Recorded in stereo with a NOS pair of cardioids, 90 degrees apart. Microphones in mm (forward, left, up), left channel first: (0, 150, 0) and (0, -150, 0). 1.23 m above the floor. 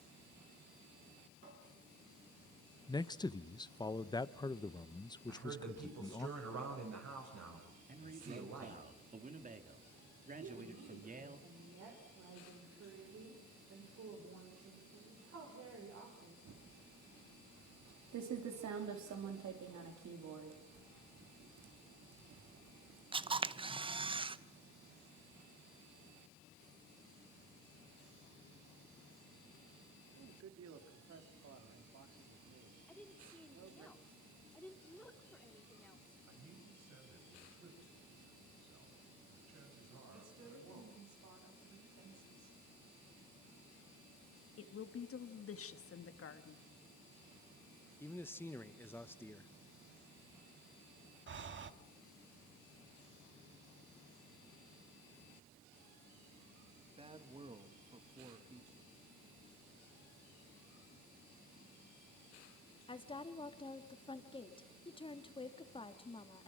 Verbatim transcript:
Next to these followed that part of the Romans which was completely people stirring around in the house now. Henry Ray a Winnebago, graduated from Yale. And yet, rising courtesy and full of wonderful. How very often. This is the sound of someone typing on a keyboard. A good deal of compressed thought on boxes of paper. I didn't see anything else. I didn't look for anything else. I mean, he said that he could see himself. Chances are it won't. It will be delicious in the garden. Even the scenery is austere. Bad world for poor people. As Daddy walked out of the front gate, he turned to wave goodbye to Mama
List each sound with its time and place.
1.4 s a cupboard door: 40° right, 8 m
2.9 s a man speaking: 15° left, 0.8 m
5.3 s a man speaking: 55° right, 5 m
7.9 s a man speaking: 25° right, 2.5 m
10.4 s a woman speaking: 55° right, 5 m
16.4 s typing on a keyboard: 65° right, 3.5 m
23.1 s a camera shutter: 15° right, 0.8 m
30.1 s a man speaking: 55° right, 3 m
32.9 s a woman speaking: 5° left, 3 m
36.3 s a man speaking: 60° right, 6.5 m
40.1 s a woman speaking: 60° right, 7 m
44.6 s a woman speaking: 45° left, 1.9 m
48.0 s a man speaking: 5° left, 1.1 m
51.3 s breathing: 40° right, 1.4 m
57.0 s a man speaking: 20° right, 2.5 m
62.9 s a woman speaking: 15° left, 2.5 m